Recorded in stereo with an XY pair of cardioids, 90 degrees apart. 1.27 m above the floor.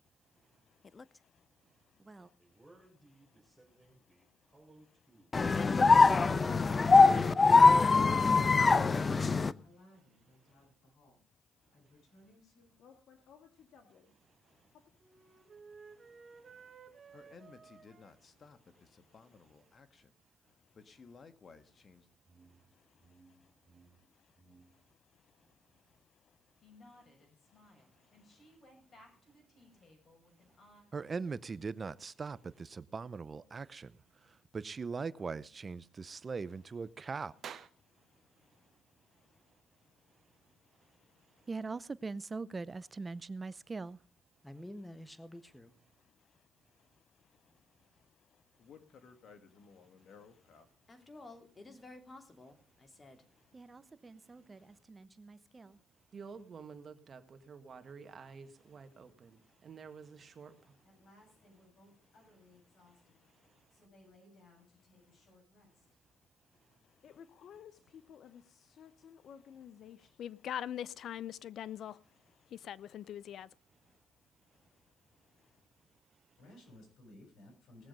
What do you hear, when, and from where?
0.8 s a woman speaking: 40° left, 0.6 m; by 2.3 s 25° right, 1.0 m
2.4 s a man speaking: 10° right, 5 m
5.3 s a scream: 30° left, 0.8 m
9.6 s a woman speaking: 60° left, 10 m
12.8 s a woman speaking: 65° left, 2.5 m
15.0 s a flute: 45° right, 2 m
17.1 s a man speaking: 40° left, 1.7 m
22.2 s a whoosh: 30° left, 7 m
26.6 s a woman speaking: 40° left, 7.5 m
30.9 s a man speaking: 40° right, 0.7 m
37.4 s a clap: 65° right, 0.9 m
41.5 s a woman speaking: 30° right, 0.6 m
44.4 s a man speaking: straight ahead, 1.5 m
48.6 s a man speaking: 60° left, 2 m
50.9 s a woman speaking: 25° left, 3 m
53.5 s a woman speaking: 30° right, 1.2 m
56.1 s a woman speaking: 50° right, 1.9 m
60.8 s a woman speaking: 55° left, 7.5 m
67.0 s a woman speaking: 65° left, 1.0 m
70.2 s a woman speaking: 70° left, 0.6 m
76.4 s a man speaking: 70° left, 7.5 m